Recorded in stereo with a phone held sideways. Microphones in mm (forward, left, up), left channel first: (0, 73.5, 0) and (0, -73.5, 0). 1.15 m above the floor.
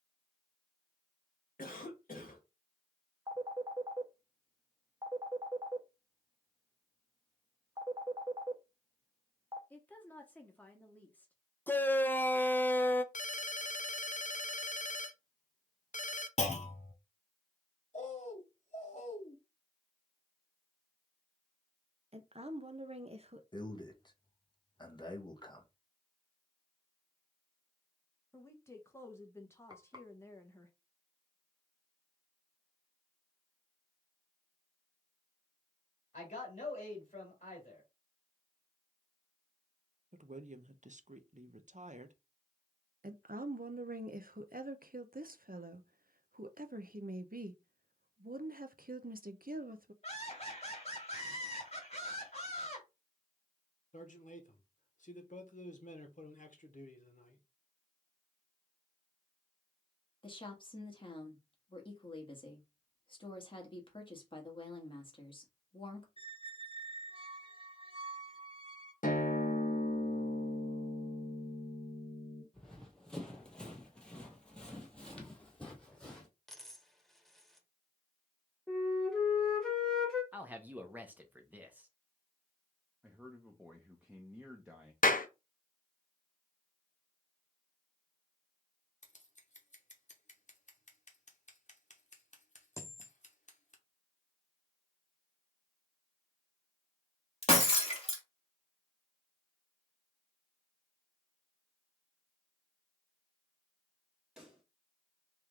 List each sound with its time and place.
1.6 s a cough: 75° left (ahead or behind), 1.4 m
3.3 s a phone ringing: 30° right (ahead or behind), 0.7 m
9.7 s a woman speaking: 10° left (ahead or behind), 1.1 m
11.7 s a shout: 15° left (ahead or behind), 0.5 m
13.1 s a ringtone: 60° left (ahead or behind), 0.5 m
16.4 s a clunk: 50° left (ahead or behind), 0.8 m
17.9 s a bird: 55° left (ahead or behind), 1.7 m
22.1 s a woman speaking: 45° right (ahead or behind), 0.7 m
23.5 s a man speaking: 30° left (ahead or behind), 1.0 m
28.3 s a woman speaking: 20° left (ahead or behind), 1.1 m
29.7 s frying: 30° right (ahead or behind), 0.8 m
36.1 s a man speaking: 50° left (ahead or behind), 1.9 m
40.1 s a woman speaking: 55° right (ahead or behind), 0.6 m
43.0 s a woman speaking: 80° right, 0.5 m
50.0 s laughter: 45° left (ahead or behind), 1.9 m
53.9 s a man speaking: 60° left (ahead or behind), 1.0 m
60.2 s a woman speaking: 35° left (ahead or behind), 1.4 m
66.2 s a squeak: 35° right (ahead or behind), 0.7 m
69.0 s a guitar: 65° left (ahead or behind), 1.2 m
72.5 s running footsteps: 5° left (ahead or behind), 1.4 m
76.5 s a dropped coin: centre (ahead or behind), 0.9 m
78.7 s a flute: centre (ahead or behind), 1.6 m
80.3 s a man speaking: 10° right (ahead or behind), 0.7 m
83.0 s a man speaking: 5° right (ahead or behind), 0.7 m
85.0 s a clap: 70° left (ahead or behind), 0.6 m
89.0 s scissors: 55° left (ahead or behind), 1.0 m
92.8 s a dropped coin: 20° left (ahead or behind), 0.7 m
97.4 s breaking glass: 40° left (ahead or behind), 1.5 m
104.4 s a pop: 5° right (ahead or behind), 1.6 m